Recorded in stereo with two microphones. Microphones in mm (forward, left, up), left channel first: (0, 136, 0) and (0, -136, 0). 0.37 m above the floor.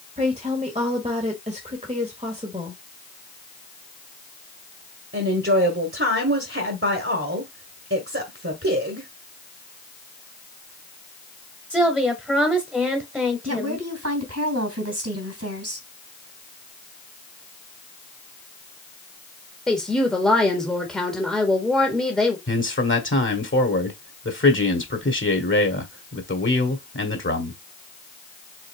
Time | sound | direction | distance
0.2 | a woman speaking | 25° right (ahead or behind) | 1.4 m
5.1 | a woman speaking | 50° right (ahead or behind) | 1.3 m
11.7 | a woman speaking | 5° left (ahead or behind) | 1.2 m
13.4 | a woman speaking | 65° right (ahead or behind) | 3 m
19.7 | a woman speaking | centre (ahead or behind) | 1.4 m
22.5 | a man speaking | 45° left (ahead or behind) | 1.3 m